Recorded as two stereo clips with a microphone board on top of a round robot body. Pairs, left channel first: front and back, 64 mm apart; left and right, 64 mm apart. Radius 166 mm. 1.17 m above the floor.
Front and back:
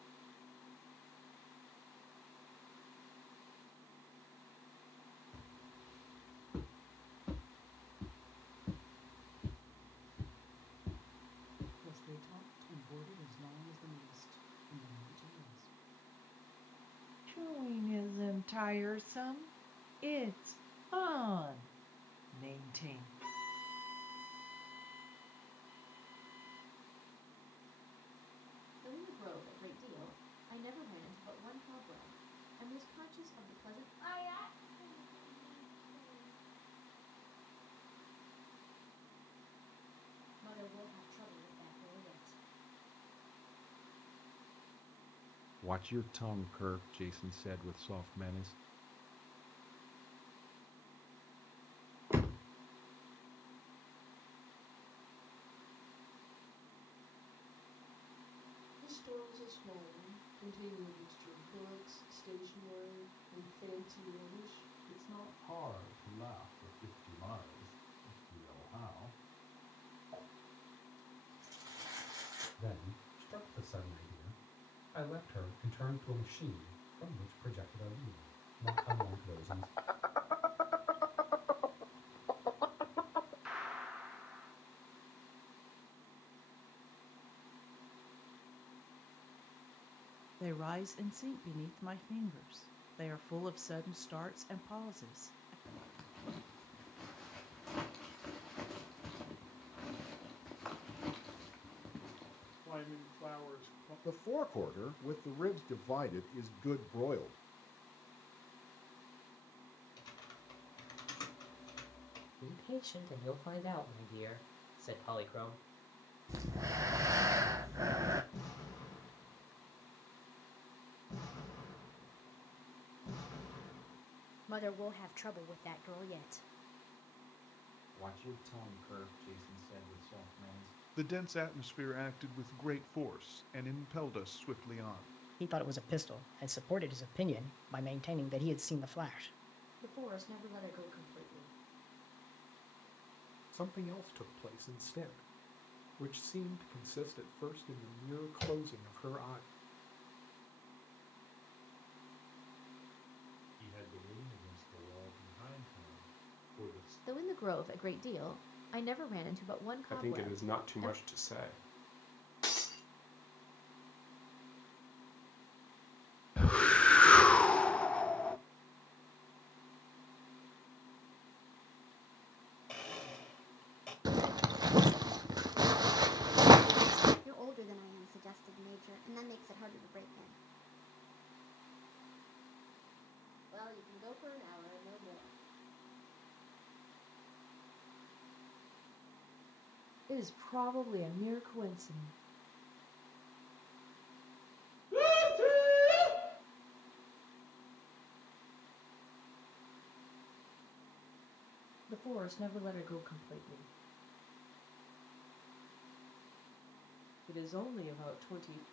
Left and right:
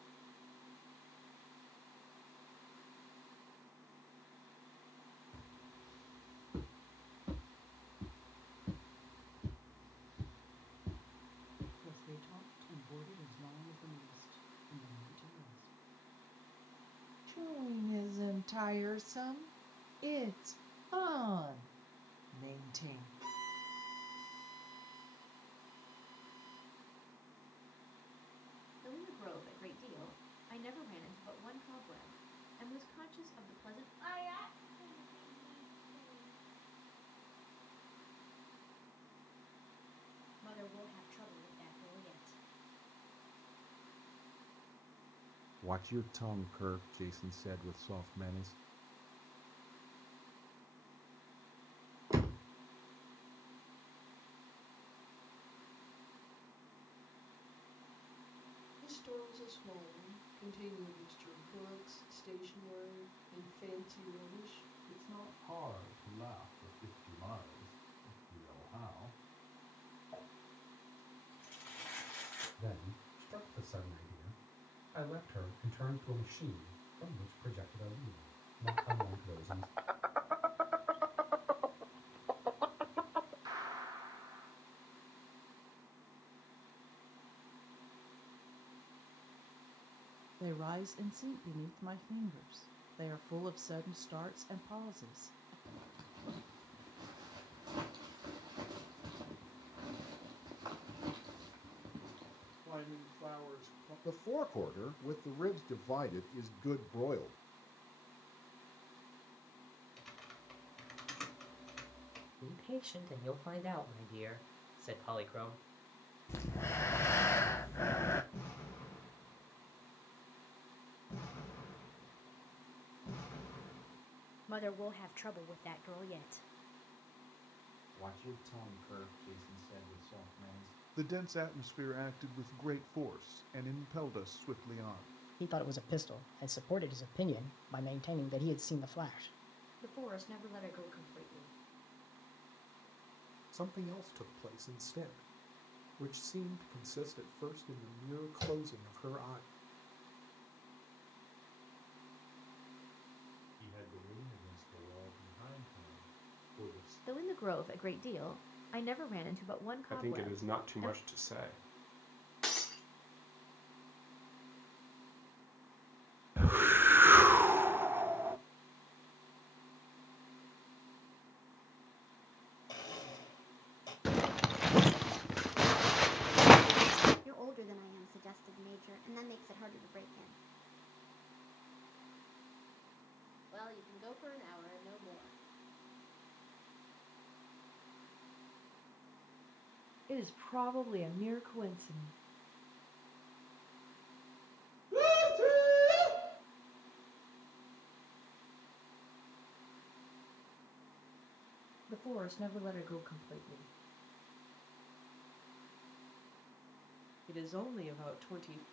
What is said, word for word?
Thus they talked and boarded as long as the mist, and then went to rest. Chewing isn't tiresome. It's fun, named Tink. Though in the grove a great deal, I never ran into but one cobweb, and was conscious of the pleasant I Mother won't have trouble with that door yet. Watch your tongue, Kirk, Jason said with soft menace. This store was a small one, containing a mixture of books, stationery, and fancy rubbish. It's not hard to laugh for fifty miles, if you know how. Then, struck with a sudden idea, I left her and turned to a machine from which projected our viewer, not unlike those in the... They rise and sink beneath my fingers. They are full of sudden starts and pauses. Climbing flowers. The forequarter, with the ribs divided, is good broiled. Be patient and you'll find out, my dear, said Polychrome. Mother will have trouble with that girl yet. Watch your tongue, Kirk, Jason said with soft menace. The dense atmosphere acted with great force and impelled us swiftly on. He thought it was a pistol and supported his opinion by maintaining that he had seen the flash. The forest never let her go completely. Something else took place instead, which seemed to consist at first in the mere closing of her eyes. He had to lean against the wall behind him. For the... Though in the grove a great deal, I never ran into but one cobweb. I think it is not too much to say. You're older than I am, suggested the Major, and that makes it harder to break in. Well, you can go for an hour and no more. It is probably a mere coincidence. The forest never let her go completely. It is only about twenty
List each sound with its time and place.
5.3 s footsteps: 100° right, 4.5 m; by 11.7 s 40° right, 2.5 m
11.8 s a woman speaking: 155° right, 2.5 m
17.3 s a woman speaking: 115° right, 1.1 m
23.2 s a violin: 115° right, 1.5 m
28.8 s a woman speaking: 165° left, 2.5 m
34.0 s a child speaking: 25° right, 1.9 m
40.4 s a woman speaking: 165° left, 2.5 m
45.6 s a man speaking: 105° right, 0.6 m
52.1 s a door slam: 125° right, 0.6 m
58.8 s a woman speaking: 175° left, 3 m
64.9 s a man speaking: 30° right, 4 m
70.1 s crumpling: 160° left, 1.9 m
72.6 s a man speaking: 45° right, 5.5 m
78.7 s laughter: 20° right, 0.8 m
83.5 s a gunshot: 100° right, 2 m
90.4 s a woman speaking: 95° right, 0.8 m
95.7 s a zipper: 85° right, 1.0 m
102.7 s a man speaking: 65° right, 2.5 m
104.0 s a man speaking: 50° left, 0.9 m
110.0 s typing on a keyboard: 5° left, 2.5 m
112.4 s a man speaking: 15° right, 1.6 m
116.3 s breathing: 140° left, 0.5 m
118.3 s an explosion: 35° left, 1.9 m
124.5 s a woman speaking: 40° left, 1.0 m
128.0 s a man speaking: 45° left, 2.5 m
131.0 s a man speaking: 90° right, 1.0 m
135.4 s a man speaking: 95° left, 0.6 m
139.8 s a woman speaking: 170° left, 1.9 m
143.5 s a man speaking: 60° right, 1.5 m
148.4 s tapping: 85° right, 5.5 m
153.6 s a man speaking: 95° right, 4 m
157.1 s a woman speaking: 35° left, 0.9 m
159.9 s a man speaking: 40° right, 1.8 m
162.4 s breaking glass: 5° left, 0.9 m
166.4 s a whoosh: 60° right, 0.7 m
172.7 s a blender: 75° left, 2.0 m
174.1 s a zipper: 175° right, 0.6 m
177.2 s a woman speaking: 140° right, 1.4 m
183.5 s a woman speaking: 175° left, 2.5 m
190.1 s a woman speaking: 155° right, 1.5 m
194.9 s a scream: 60° right, 5 m
201.9 s a woman speaking: 30° left, 1.8 m
207.3 s a woman speaking: 5° right, 1.9 m